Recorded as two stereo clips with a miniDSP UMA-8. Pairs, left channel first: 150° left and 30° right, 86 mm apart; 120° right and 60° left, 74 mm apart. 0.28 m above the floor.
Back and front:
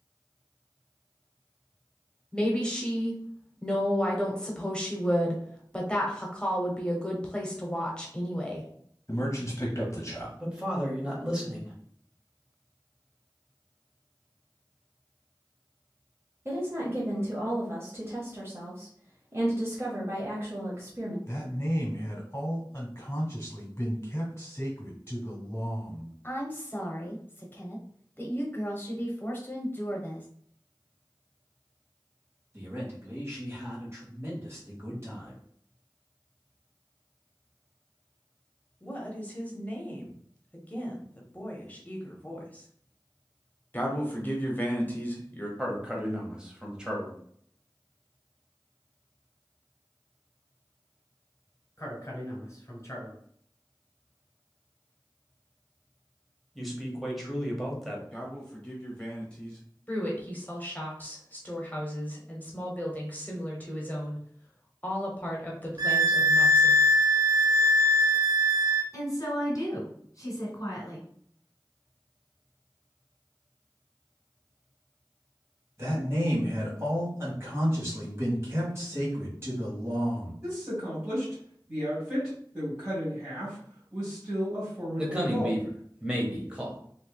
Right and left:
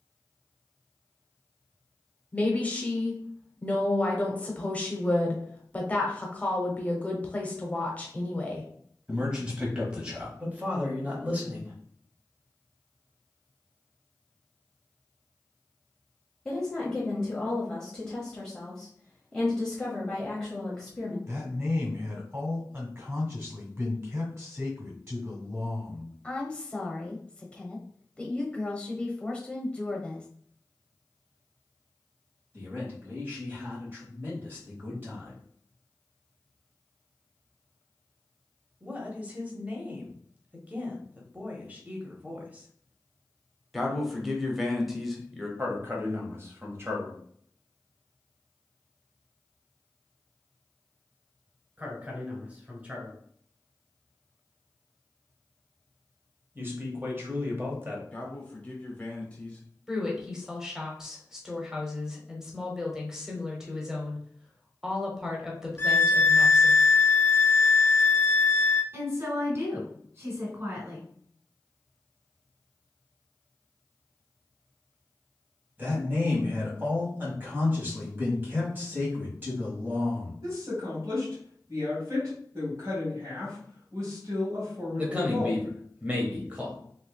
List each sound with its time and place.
2.3 s a woman speaking: 150° right, 0.9 m
9.1 s a man speaking: 130° left, 1.2 m
10.4 s a man speaking: 30° left, 1.2 m
16.4 s a woman speaking: 45° right, 1.0 m
21.3 s a man speaking: 105° left, 1.8 m
26.2 s a woman speaking: straight behind, 1.0 m
32.5 s a man speaking: 10° left, 2 m
38.8 s a woman speaking: 105° left, 0.9 m
43.7 s a man speaking: 145° left, 0.9 m
45.6 s a man speaking: 40° left, 1.1 m
51.8 s a man speaking: 115° left, 1.9 m
56.5 s a man speaking: 60° left, 1.0 m
58.1 s a man speaking: 155° right, 0.9 m
59.9 s a woman speaking: 130° left, 1.0 m
65.8 s a violin: 65° right, 0.6 m
68.9 s a woman speaking: 115° left, 1.6 m
75.8 s a man speaking: 10° left, 2 m
80.4 s a woman speaking: 35° left, 2 m
85.0 s a man speaking: 25° left, 0.9 m